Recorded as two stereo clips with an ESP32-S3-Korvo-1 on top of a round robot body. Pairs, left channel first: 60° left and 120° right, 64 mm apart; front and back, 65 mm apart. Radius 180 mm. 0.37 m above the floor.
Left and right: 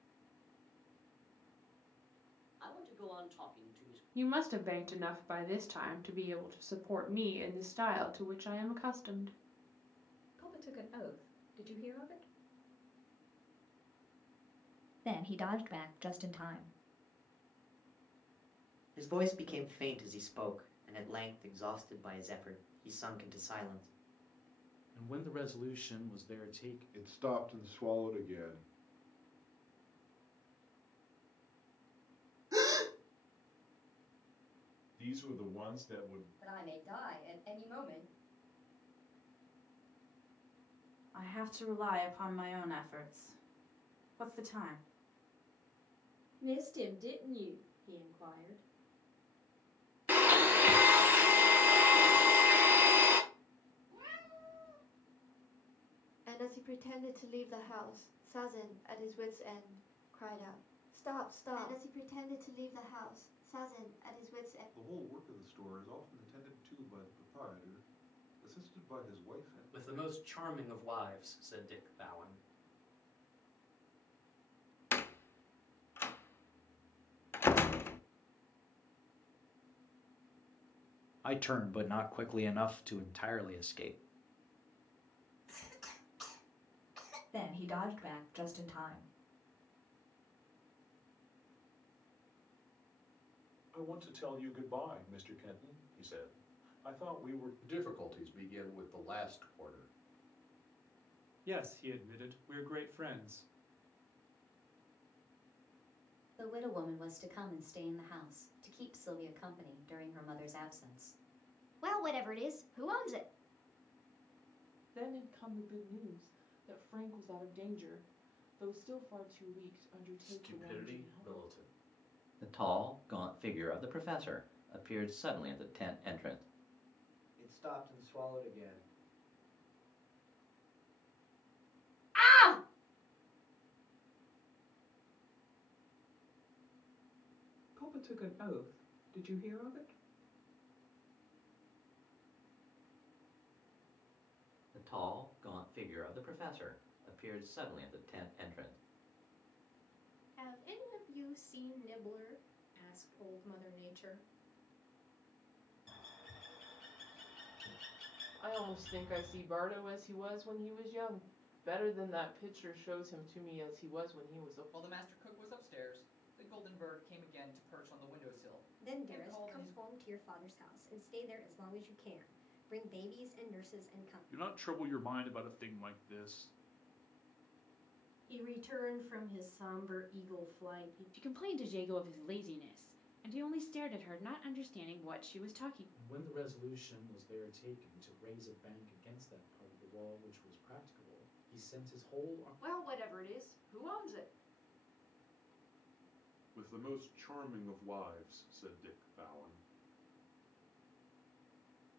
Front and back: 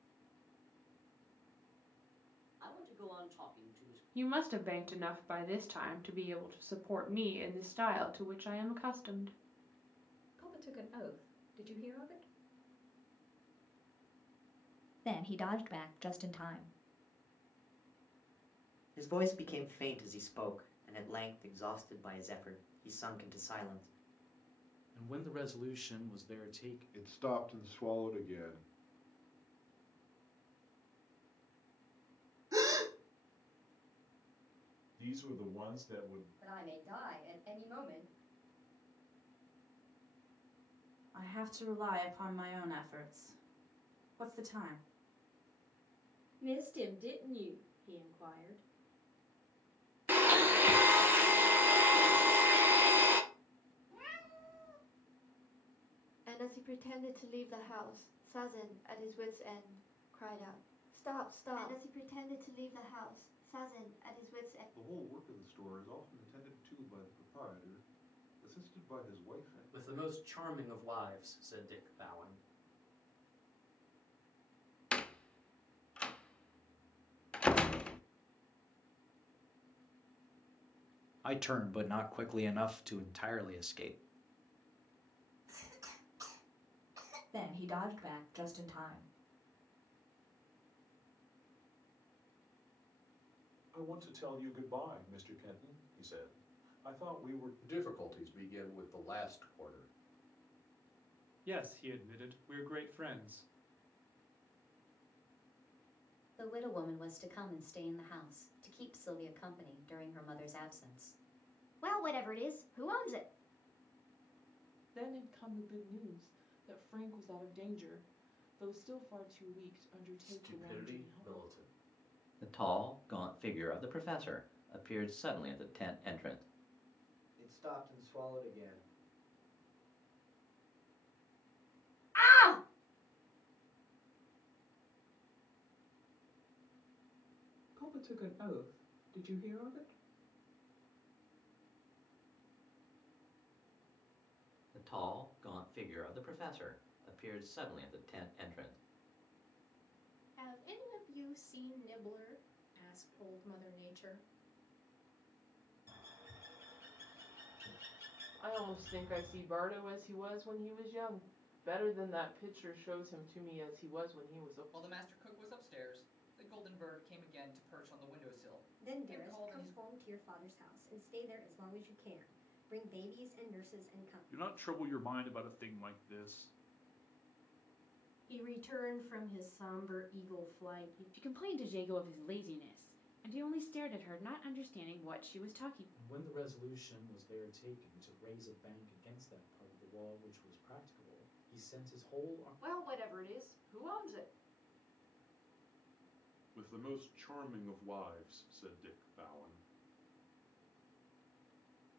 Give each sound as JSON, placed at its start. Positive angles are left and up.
{"t": 2.6, "sound": "a man speaking", "azimuth_deg": 160, "distance_m": 1.7}
{"t": 4.2, "sound": "a woman speaking", "azimuth_deg": -140, "distance_m": 1.1}
{"t": 10.4, "sound": "a woman speaking", "azimuth_deg": 110, "distance_m": 1.3}
{"t": 15.1, "sound": "a woman speaking", "azimuth_deg": -65, "distance_m": 0.8}
{"t": 19.0, "sound": "a man speaking", "azimuth_deg": -50, "distance_m": 1.2}
{"t": 24.9, "sound": "a man speaking", "azimuth_deg": 90, "distance_m": 0.9}
{"t": 26.9, "sound": "a man speaking", "azimuth_deg": -65, "distance_m": 1.1}
{"t": 32.5, "sound": "a gasp", "azimuth_deg": -150, "distance_m": 0.8}
{"t": 35.0, "sound": "a man speaking", "azimuth_deg": 160, "distance_m": 2.5}
{"t": 36.4, "sound": "a woman speaking", "azimuth_deg": 140, "distance_m": 1.7}
{"t": 41.1, "sound": "a woman speaking", "azimuth_deg": 175, "distance_m": 1.6}
{"t": 46.4, "sound": "a woman speaking", "azimuth_deg": -120, "distance_m": 1.1}
{"t": 50.1, "sound": "a blender", "azimuth_deg": -155, "distance_m": 1.0}
{"t": 53.9, "sound": "a cat meowing", "azimuth_deg": -95, "distance_m": 0.6}
{"t": 56.3, "sound": "a woman speaking", "azimuth_deg": 35, "distance_m": 1.1}
{"t": 61.6, "sound": "a woman speaking", "azimuth_deg": 35, "distance_m": 1.3}
{"t": 64.7, "sound": "a man speaking", "azimuth_deg": -35, "distance_m": 1.6}
{"t": 69.7, "sound": "a man speaking", "azimuth_deg": 155, "distance_m": 2.5}
{"t": 74.9, "sound": "a door slam", "azimuth_deg": 60, "distance_m": 0.5}
{"t": 81.2, "sound": "a man speaking", "azimuth_deg": 105, "distance_m": 0.8}
{"t": 85.5, "sound": "a cough", "azimuth_deg": 150, "distance_m": 2.5}
{"t": 87.3, "sound": "a woman speaking", "azimuth_deg": 180, "distance_m": 2.5}
{"t": 93.7, "sound": "a man speaking", "azimuth_deg": 170, "distance_m": 2.5}
{"t": 97.6, "sound": "a man speaking", "azimuth_deg": -10, "distance_m": 1.8}
{"t": 101.5, "sound": "a man speaking", "azimuth_deg": -135, "distance_m": 1.1}
{"t": 106.4, "sound": "a woman speaking", "azimuth_deg": -50, "distance_m": 2.0}
{"t": 111.8, "sound": "a woman speaking", "azimuth_deg": -40, "distance_m": 0.9}
{"t": 115.0, "sound": "a woman speaking", "azimuth_deg": -115, "distance_m": 1.3}
{"t": 120.2, "sound": "a man speaking", "azimuth_deg": 145, "distance_m": 2.0}
{"t": 122.4, "sound": "a man speaking", "azimuth_deg": -65, "distance_m": 0.9}
{"t": 127.4, "sound": "a man speaking", "azimuth_deg": 180, "distance_m": 2.0}
{"t": 132.2, "sound": "a shout", "azimuth_deg": -15, "distance_m": 0.9}
{"t": 137.8, "sound": "a woman speaking", "azimuth_deg": 165, "distance_m": 2.5}
{"t": 144.7, "sound": "a man speaking", "azimuth_deg": -95, "distance_m": 1.4}
{"t": 150.4, "sound": "a woman speaking", "azimuth_deg": 15, "distance_m": 1.3}
{"t": 155.9, "sound": "a bird", "azimuth_deg": 140, "distance_m": 1.6}
{"t": 158.4, "sound": "a woman speaking", "azimuth_deg": -170, "distance_m": 1.4}
{"t": 164.7, "sound": "a man speaking", "azimuth_deg": 100, "distance_m": 1.4}
{"t": 168.8, "sound": "a woman speaking", "azimuth_deg": 150, "distance_m": 1.4}
{"t": 174.3, "sound": "a man speaking", "azimuth_deg": 10, "distance_m": 0.8}
{"t": 178.3, "sound": "a woman speaking", "azimuth_deg": -55, "distance_m": 2.0}
{"t": 181.1, "sound": "a woman speaking", "azimuth_deg": 0, "distance_m": 0.8}
{"t": 185.9, "sound": "a man speaking", "azimuth_deg": -15, "distance_m": 1.5}
{"t": 192.6, "sound": "a woman speaking", "azimuth_deg": 125, "distance_m": 1.7}
{"t": 196.6, "sound": "a man speaking", "azimuth_deg": -120, "distance_m": 0.9}